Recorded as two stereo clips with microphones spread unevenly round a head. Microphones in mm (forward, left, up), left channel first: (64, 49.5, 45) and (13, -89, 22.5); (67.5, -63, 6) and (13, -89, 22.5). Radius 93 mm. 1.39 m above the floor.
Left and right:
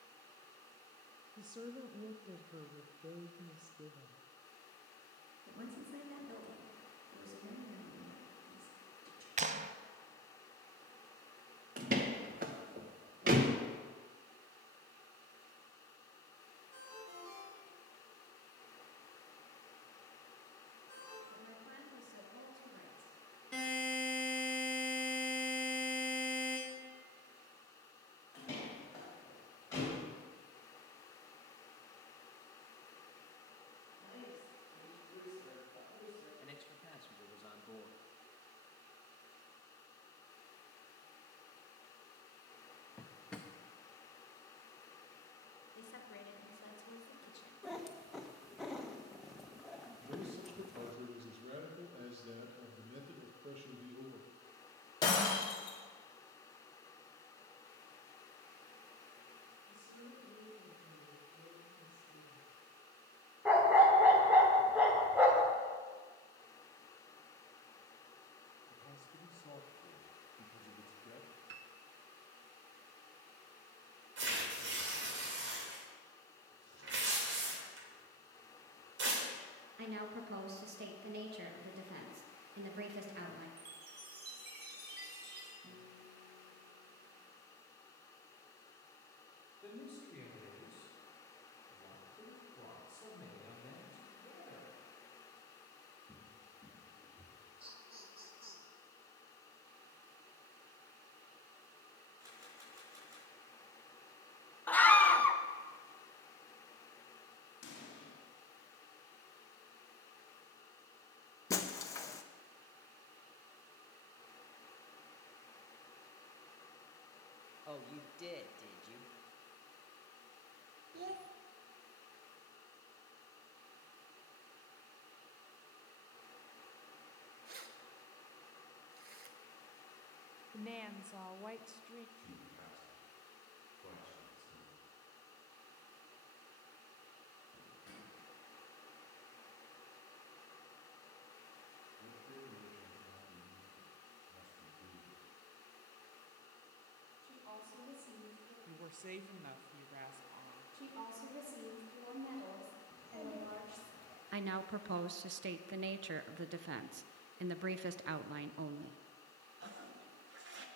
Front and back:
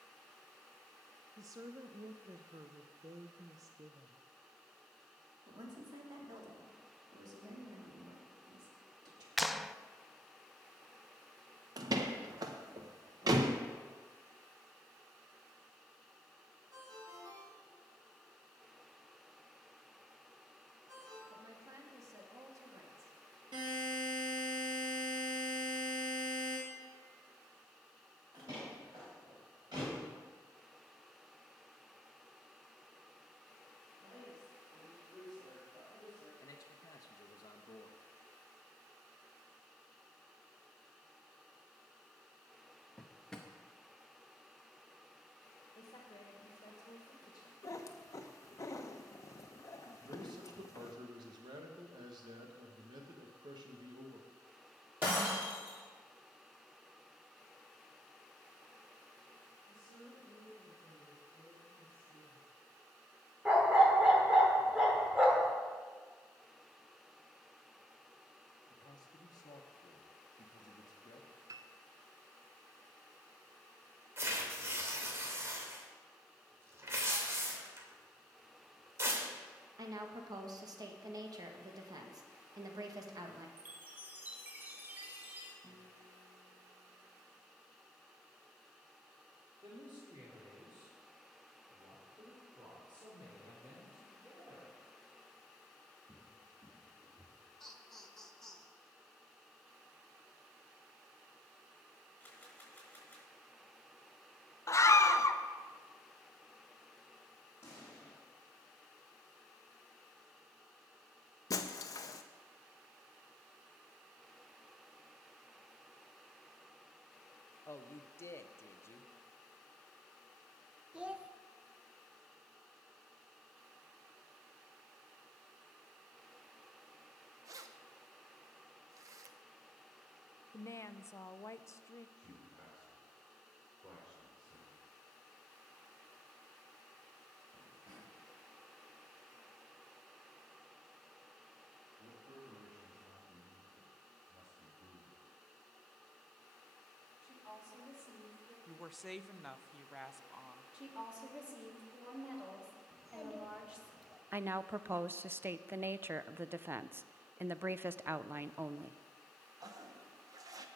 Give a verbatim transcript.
The servant looked at her with vague misgiving. But once inside that building, there was a young man named I now propose to state the nature of the defense in the briefest outline. The newspapers want to brought so many of them together. Oh, you did, did you? Yes. The man saw a white streak. You asked questions. Also received You were safe enough, he rasped on. She also received four medals and a large... I now propose to state the nature of the defense in the briefest outline only.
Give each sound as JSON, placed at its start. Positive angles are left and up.
{"t": 1.4, "sound": "a woman speaking", "azimuth_deg": 180, "distance_m": 0.6}
{"t": 5.5, "sound": "a woman speaking", "azimuth_deg": -150, "distance_m": 2.5}
{"t": 9.4, "sound": "a clap", "azimuth_deg": -65, "distance_m": 0.6}
{"t": 11.8, "sound": "a door slam", "azimuth_deg": -160, "distance_m": 0.9}
{"t": 16.7, "sound": "a ringtone", "azimuth_deg": -165, "distance_m": 4.5}
{"t": 21.3, "sound": "a woman speaking", "azimuth_deg": -125, "distance_m": 2.0}
{"t": 23.5, "sound": "a buzzer", "azimuth_deg": 155, "distance_m": 2.5}
{"t": 28.3, "sound": "a door slam", "azimuth_deg": 145, "distance_m": 4.5}
{"t": 34.0, "sound": "a woman speaking", "azimuth_deg": 135, "distance_m": 5.5}
{"t": 36.4, "sound": "a man speaking", "azimuth_deg": -10, "distance_m": 1.1}
{"t": 43.0, "sound": "a drawer", "azimuth_deg": 135, "distance_m": 0.7}
{"t": 45.8, "sound": "a woman speaking", "azimuth_deg": 65, "distance_m": 1.4}
{"t": 47.6, "sound": "a cat meowing", "azimuth_deg": -15, "distance_m": 1.0}
{"t": 50.0, "sound": "a man speaking", "azimuth_deg": -170, "distance_m": 1.4}
{"t": 55.0, "sound": "breaking glass", "azimuth_deg": 135, "distance_m": 1.5}
{"t": 59.7, "sound": "a woman speaking", "azimuth_deg": 150, "distance_m": 6.0}
{"t": 63.5, "sound": "a dog barking", "azimuth_deg": 160, "distance_m": 1.2}
{"t": 68.7, "sound": "a man speaking", "azimuth_deg": 15, "distance_m": 1.0}
{"t": 71.5, "sound": "a piano", "azimuth_deg": -145, "distance_m": 0.6}
{"t": 74.2, "sound": "tearing paper", "azimuth_deg": -120, "distance_m": 2.5}
{"t": 79.8, "sound": "a woman speaking", "azimuth_deg": -140, "distance_m": 1.6}
{"t": 83.6, "sound": "a chime", "azimuth_deg": -130, "distance_m": 1.6}
{"t": 85.6, "sound": "a guitar", "azimuth_deg": -65, "distance_m": 4.5}
{"t": 89.6, "sound": "a man speaking", "azimuth_deg": 150, "distance_m": 3.5}
{"t": 96.1, "sound": "a cupboard door", "azimuth_deg": 175, "distance_m": 3.0}
{"t": 97.6, "sound": "laughter", "azimuth_deg": -55, "distance_m": 2.0}
{"t": 102.2, "sound": "a camera shutter", "azimuth_deg": -40, "distance_m": 5.0}
{"t": 104.7, "sound": "a scream", "azimuth_deg": -10, "distance_m": 1.0}
{"t": 107.6, "sound": "a pop", "azimuth_deg": 100, "distance_m": 1.9}
{"t": 111.5, "sound": "breaking glass", "azimuth_deg": 25, "distance_m": 0.6}
{"t": 117.7, "sound": "a man speaking", "azimuth_deg": -25, "distance_m": 0.8}
{"t": 120.9, "sound": "a child speaking", "azimuth_deg": -85, "distance_m": 0.8}
{"t": 127.5, "sound": "keys jangling", "azimuth_deg": -155, "distance_m": 0.5}
{"t": 130.5, "sound": "a woman speaking", "azimuth_deg": -25, "distance_m": 0.6}
{"t": 132.2, "sound": "a man speaking", "azimuth_deg": 120, "distance_m": 4.0}
{"t": 137.5, "sound": "a drawer", "azimuth_deg": 130, "distance_m": 5.5}
{"t": 142.0, "sound": "a man speaking", "azimuth_deg": -145, "distance_m": 2.5}
{"t": 147.2, "sound": "a woman speaking", "azimuth_deg": -80, "distance_m": 5.5}
{"t": 148.7, "sound": "a woman speaking", "azimuth_deg": -70, "distance_m": 0.7}
{"t": 150.7, "sound": "a woman speaking", "azimuth_deg": -85, "distance_m": 3.0}
{"t": 152.9, "sound": "a child speaking", "azimuth_deg": -125, "distance_m": 0.7}
{"t": 154.3, "sound": "a woman speaking", "azimuth_deg": -105, "distance_m": 0.5}
{"t": 159.6, "sound": "a toilet flushing", "azimuth_deg": -140, "distance_m": 0.8}